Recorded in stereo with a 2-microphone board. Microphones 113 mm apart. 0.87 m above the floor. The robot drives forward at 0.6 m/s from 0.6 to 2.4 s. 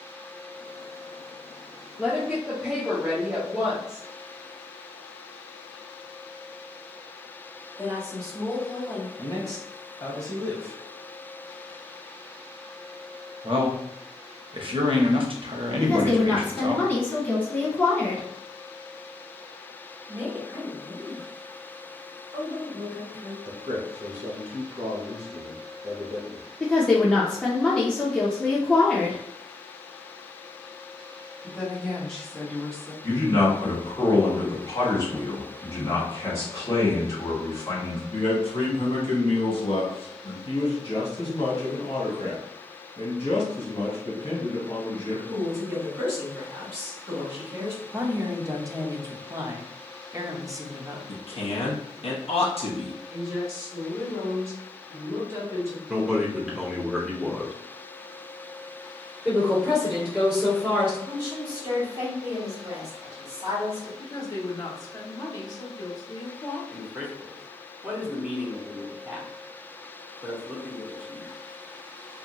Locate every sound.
2.0 s a woman speaking: 15° right (ahead or behind), 0.5 m; by 4.0 s 10° right (ahead or behind), 0.7 m
7.8 s a woman speaking: 30° right (ahead or behind), 1.9 m
9.2 s a man speaking: 35° left (ahead or behind), 1.0 m
13.4 s a man speaking: 50° right (ahead or behind), 0.7 m
15.8 s a woman speaking: 20° left (ahead or behind), 0.8 m
20.1 s a woman speaking: 25° right (ahead or behind), 1.9 m
23.4 s a man speaking: 50° right (ahead or behind), 0.8 m
26.6 s a woman speaking: 10° left (ahead or behind), 0.5 m
31.4 s a woman speaking: 5° left (ahead or behind), 1.5 m
33.0 s a man speaking: 30° left (ahead or behind), 1.8 m
38.1 s a man speaking: 55° left (ahead or behind), 1.4 m
40.5 s a man speaking: 60° left (ahead or behind), 1.4 m
45.3 s a woman speaking: 30° right (ahead or behind), 1.7 m
47.9 s a woman speaking: 30° right (ahead or behind), 0.6 m
51.1 s a man speaking: 60° left (ahead or behind), 0.8 m
53.1 s a woman speaking: 25° right (ahead or behind), 1.6 m
55.9 s a man speaking: 5° right (ahead or behind), 0.8 m
59.2 s a woman speaking: 5° right (ahead or behind), 1.8 m
61.1 s a woman speaking: 35° right (ahead or behind), 1.5 m
64.0 s a woman speaking: 35° left (ahead or behind), 1.5 m
66.7 s a man speaking: 15° right (ahead or behind), 1.0 m